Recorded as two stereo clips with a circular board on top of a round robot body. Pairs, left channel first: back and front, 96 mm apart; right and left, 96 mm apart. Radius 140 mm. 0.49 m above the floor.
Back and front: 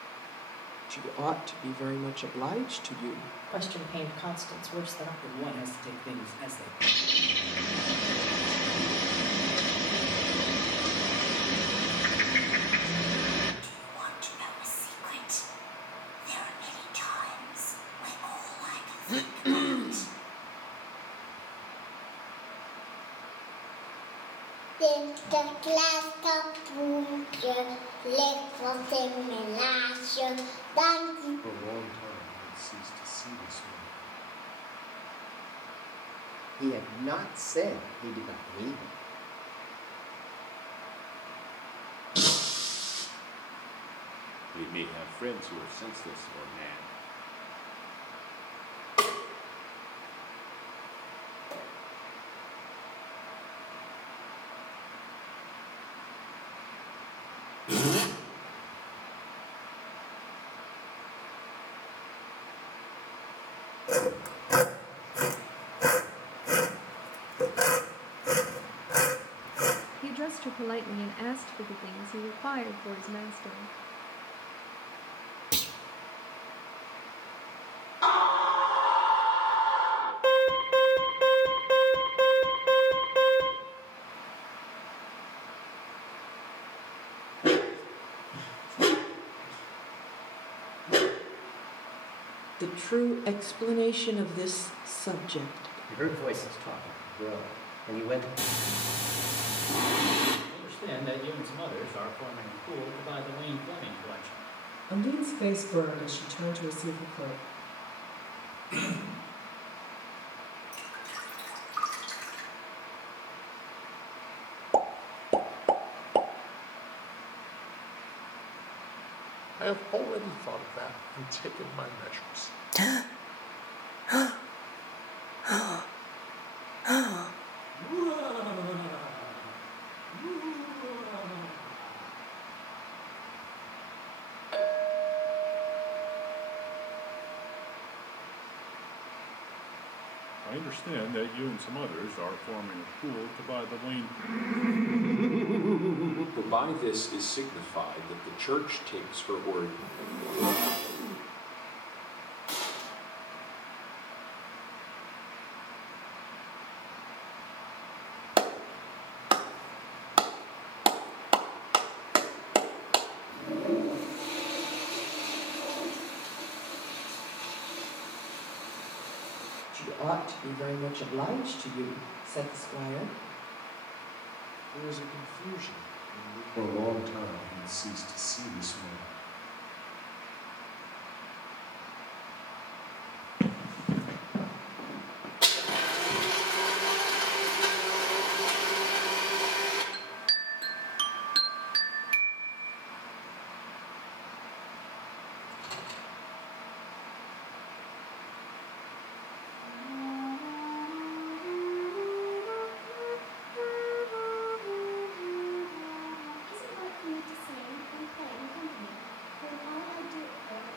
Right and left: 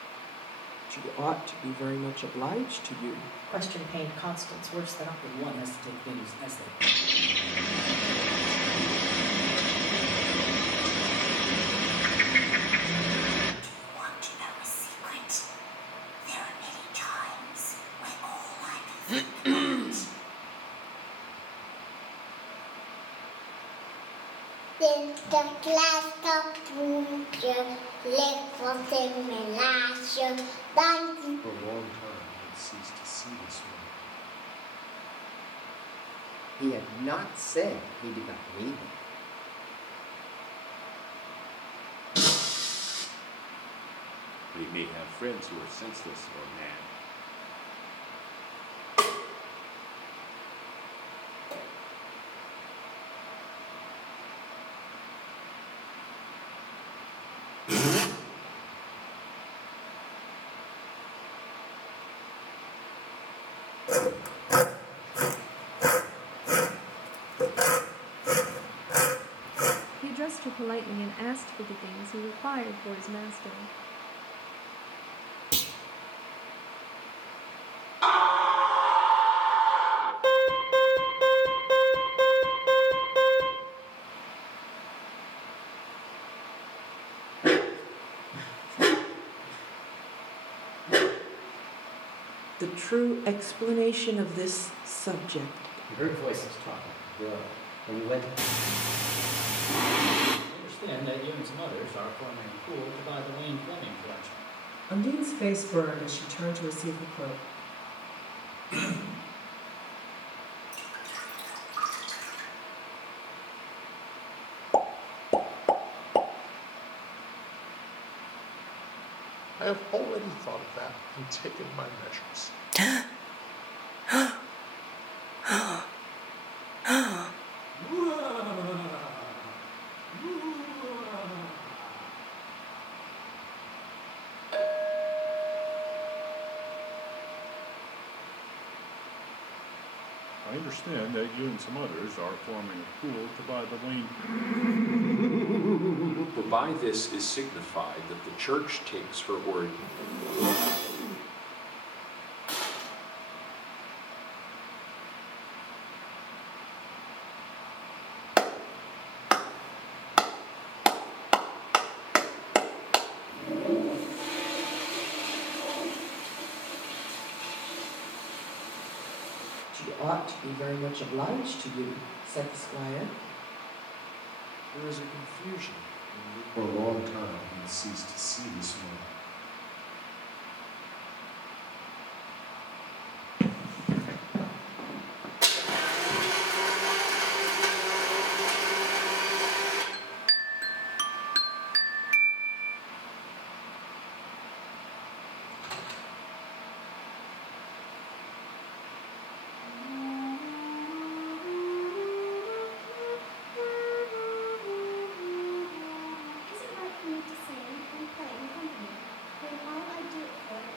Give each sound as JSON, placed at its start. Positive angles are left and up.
{"t": 0.9, "sound": "a woman speaking", "azimuth_deg": -85, "distance_m": 0.9}
{"t": 3.5, "sound": "a woman speaking", "azimuth_deg": 150, "distance_m": 3.0}
{"t": 5.2, "sound": "a man speaking", "azimuth_deg": 105, "distance_m": 2.5}
{"t": 6.8, "sound": "a bird", "azimuth_deg": -150, "distance_m": 1.6}
{"t": 13.6, "sound": "whispering", "azimuth_deg": 160, "distance_m": 2.5}
{"t": 19.1, "sound": "throat clearing", "azimuth_deg": 170, "distance_m": 0.9}
{"t": 24.8, "sound": "singing", "azimuth_deg": 170, "distance_m": 1.6}
{"t": 31.4, "sound": "a man speaking", "azimuth_deg": 180, "distance_m": 1.9}
{"t": 36.6, "sound": "a man speaking", "azimuth_deg": -25, "distance_m": 0.9}
{"t": 42.1, "sound": "breaking glass", "azimuth_deg": -140, "distance_m": 0.5}
{"t": 44.5, "sound": "a man speaking", "azimuth_deg": 50, "distance_m": 0.8}
{"t": 49.0, "sound": "a snare drum", "azimuth_deg": 150, "distance_m": 4.0}
{"t": 51.5, "sound": "a pop", "azimuth_deg": 130, "distance_m": 3.0}
{"t": 57.7, "sound": "a zipper", "azimuth_deg": -175, "distance_m": 1.8}
{"t": 63.9, "sound": "sawing", "azimuth_deg": -135, "distance_m": 1.0}
{"t": 70.0, "sound": "a woman speaking", "azimuth_deg": 125, "distance_m": 0.7}
{"t": 75.5, "sound": "a clunk", "azimuth_deg": 80, "distance_m": 1.0}
{"t": 78.0, "sound": "a scream", "azimuth_deg": 180, "distance_m": 1.6}
{"t": 80.2, "sound": "an alarm", "azimuth_deg": 115, "distance_m": 2.5}
{"t": 87.4, "sound": "a dog barking", "azimuth_deg": -160, "distance_m": 1.8}
{"t": 92.6, "sound": "a woman speaking", "azimuth_deg": 150, "distance_m": 1.2}
{"t": 95.9, "sound": "a man speaking", "azimuth_deg": 100, "distance_m": 4.0}
{"t": 98.4, "sound": "breathing", "azimuth_deg": -170, "distance_m": 1.7}
{"t": 100.5, "sound": "a man speaking", "azimuth_deg": 115, "distance_m": 4.0}
{"t": 104.9, "sound": "a woman speaking", "azimuth_deg": -155, "distance_m": 3.5}
{"t": 108.7, "sound": "throat clearing", "azimuth_deg": 150, "distance_m": 4.0}
{"t": 110.7, "sound": "dripping", "azimuth_deg": 105, "distance_m": 4.5}
{"t": 114.7, "sound": "a pop", "azimuth_deg": -40, "distance_m": 0.6}
{"t": 119.6, "sound": "a man speaking", "azimuth_deg": -125, "distance_m": 1.0}
{"t": 122.7, "sound": "a gasp", "azimuth_deg": 175, "distance_m": 0.6}
{"t": 127.7, "sound": "laughter", "azimuth_deg": -145, "distance_m": 2.5}
{"t": 134.5, "sound": "a clink", "azimuth_deg": 105, "distance_m": 3.5}
{"t": 140.4, "sound": "a man speaking", "azimuth_deg": 120, "distance_m": 0.8}
{"t": 144.2, "sound": "laughter", "azimuth_deg": -80, "distance_m": 0.7}
{"t": 146.3, "sound": "a man speaking", "azimuth_deg": -170, "distance_m": 1.5}
{"t": 149.8, "sound": "a zipper", "azimuth_deg": 70, "distance_m": 0.9}
{"t": 152.5, "sound": "a gunshot", "azimuth_deg": -165, "distance_m": 1.8}
{"t": 158.4, "sound": "a clap", "azimuth_deg": 10, "distance_m": 0.9}
{"t": 163.3, "sound": "a toilet flushing", "azimuth_deg": -160, "distance_m": 1.6}
{"t": 169.7, "sound": "a woman speaking", "azimuth_deg": 120, "distance_m": 2.0}
{"t": 174.7, "sound": "a man speaking", "azimuth_deg": -175, "distance_m": 1.4}
{"t": 176.6, "sound": "a man speaking", "azimuth_deg": 140, "distance_m": 4.0}
{"t": 183.4, "sound": "running footsteps", "azimuth_deg": 115, "distance_m": 0.5}
{"t": 185.4, "sound": "a blender", "azimuth_deg": 145, "distance_m": 3.5}
{"t": 189.9, "sound": "a chime", "azimuth_deg": 30, "distance_m": 0.5}
{"t": 195.4, "sound": "a microwave", "azimuth_deg": 165, "distance_m": 4.5}
{"t": 199.5, "sound": "a flute", "azimuth_deg": -110, "distance_m": 0.6}
{"t": 206.5, "sound": "a woman speaking", "azimuth_deg": -170, "distance_m": 3.5}